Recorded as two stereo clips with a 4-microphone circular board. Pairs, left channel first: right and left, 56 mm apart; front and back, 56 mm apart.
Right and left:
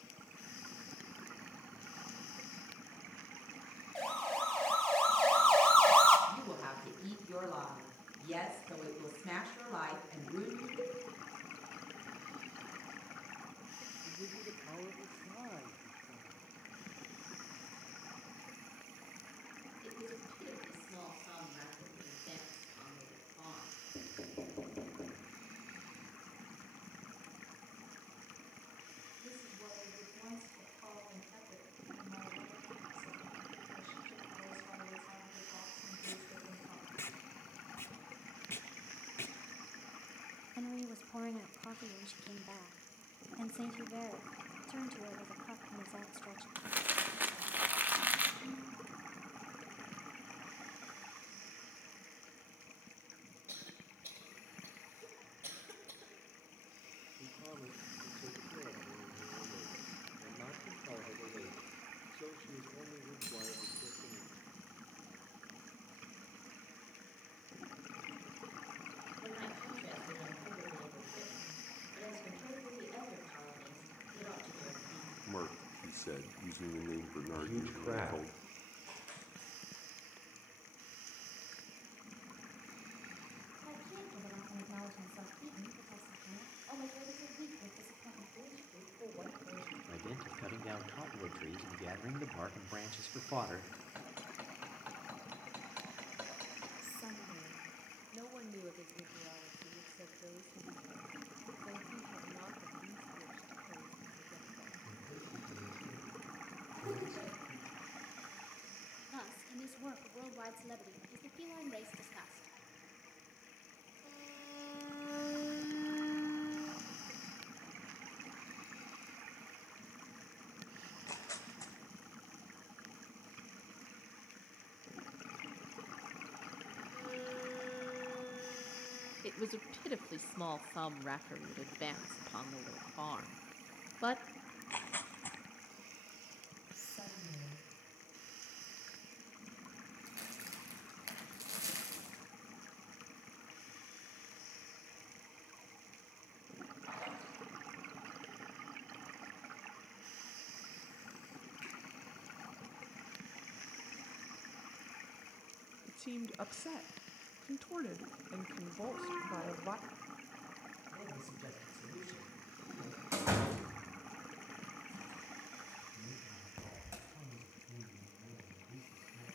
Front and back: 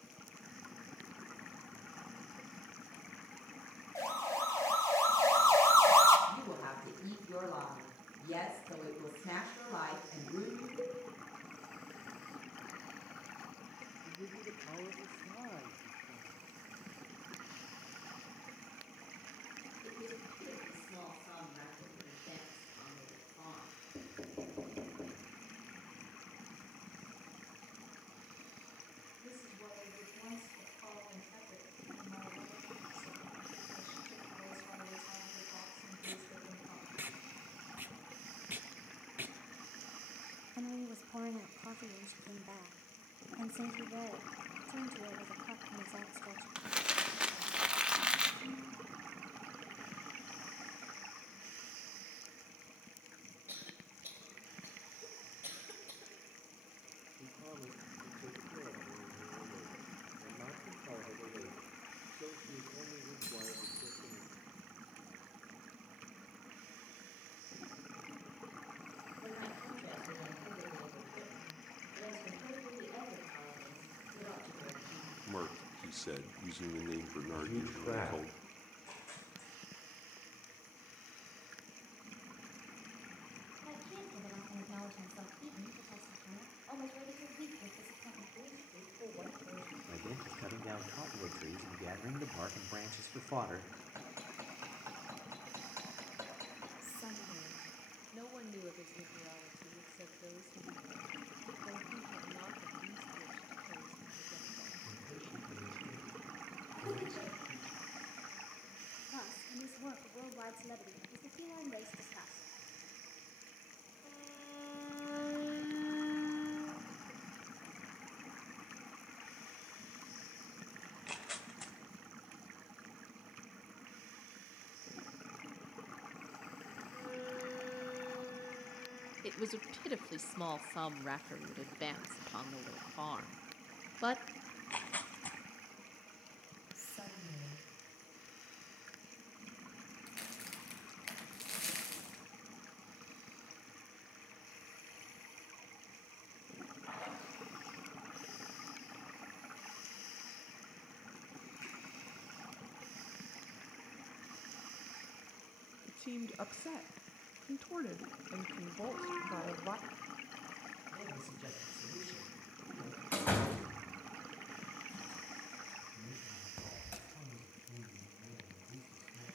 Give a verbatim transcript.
You will have to eat your life. Yes, so it will smash your life and ruin you. Give you the power of slide. It was a big, small sum wrapped in the fence on the farm. This is what we would once call an epic in my life. So I should always follow the top of the box and please get them up. Henry was pouring out coffee when she came back, and Saint Hubert turned to her with a cup in his outstretched hand. He promised to take care of her in her old age, and not compel her to wait, so she is only required to sit and eat. When I contrasted on political things, it has been heard with the elder colonies that ought to go to Murk, he said, using the name Bernard usually called. I can't give it up and acknowledge myself eaten, Professor Kent. I'll make ready for a week with disappointment foolish for white fortune. By dint of cutting down cottonwood trees and gathering the bark and branches for fodder. Someday, no one knew of his liberality except those who knew him, though he had not the least wish to carry him to death. Thus, in his work of worldwide celebrity, is the feline race discussed. It was a pitifully small sum Raffer would advance upon the little farm. But suddenly, it seemed upset, contorted, and convulsed by a vi-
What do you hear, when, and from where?
4.0 s a siren: 10° right, 4 m; by 6.2 s 15° right, 2.5 m
6.3 s a woman speaking: 5° left, 6 m
10.8 s a cowbell: 105° left, 4 m
14.1 s a man speaking: 20° left, 1.0 m
19.8 s a woman speaking: 5° left, 7 m
23.9 s knocking: 95° right, 1.0 m
29.2 s a woman speaking: 40° left, 6.5 m
36.0 s tape being pulled: 130° right, 0.8 m
40.6 s a woman speaking: 165° right, 1.0 m
46.5 s crumpling: 120° left, 1.0 m
48.4 s a snare drum: 5° left, 3 m
53.5 s a cough: 130° left, 4 m
57.2 s a man speaking: 175° left, 1.5 m
63.2 s dishes clattering: straight ahead, 8 m
69.2 s a woman speaking: 10° left, 8.5 m
75.3 s a man speaking: 90° right, 0.8 m
77.3 s a man speaking: 35° left, 1.7 m
78.6 s tearing paper: 25° left, 6 m
83.6 s a woman speaking: 75° left, 4 m
88.3 s a man speaking: 150° left, 3.5 m
89.9 s a man speaking: 155° left, 1.3 m
93.7 s hammering: 145° left, 3.5 m
96.8 s a woman speaking: 40° right, 2 m
98.1 s a woman speaking: 115° left, 1.1 m
104.8 s a man speaking: 80° right, 4 m
106.7 s laughter: 55° left, 7.5 m
109.1 s a woman speaking: 5° left, 1.7 m
114.0 s a violin: 50° right, 1.2 m
120.8 s tearing paper: 95° right, 1.4 m
126.9 s a violin: 20° right, 3 m
129.2 s a woman speaking: 65° right, 0.5 m
134.5 s tearing paper: 50° right, 0.6 m
136.7 s a woman speaking: 90° right, 3 m
140.1 s a crack: 85° left, 3.5 m
146.8 s a splash: 60° left, 9 m
151.6 s a finger snap: 25° left, 9 m
155.8 s a woman speaking: 15° right, 0.8 m
158.8 s a cat meowing: 50° left, 9 m
160.9 s a man speaking: 85° left, 4 m
163.1 s a door slam: 55° left, 3.5 m
165.9 s a man speaking: 90° left, 4 m